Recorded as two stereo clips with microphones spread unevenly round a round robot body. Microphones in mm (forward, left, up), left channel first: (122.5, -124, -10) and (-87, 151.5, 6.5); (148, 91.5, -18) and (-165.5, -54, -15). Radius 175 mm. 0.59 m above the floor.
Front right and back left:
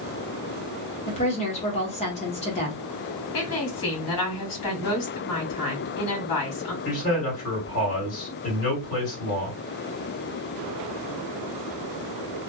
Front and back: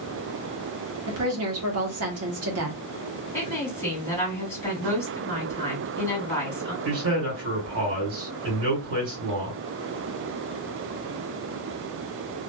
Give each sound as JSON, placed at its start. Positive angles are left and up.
{"t": 1.1, "sound": "a woman speaking", "azimuth_deg": -115, "distance_m": 1.0}
{"t": 3.3, "sound": "a woman speaking", "azimuth_deg": -55, "distance_m": 2.0}
{"t": 6.8, "sound": "a man speaking", "azimuth_deg": -100, "distance_m": 2.0}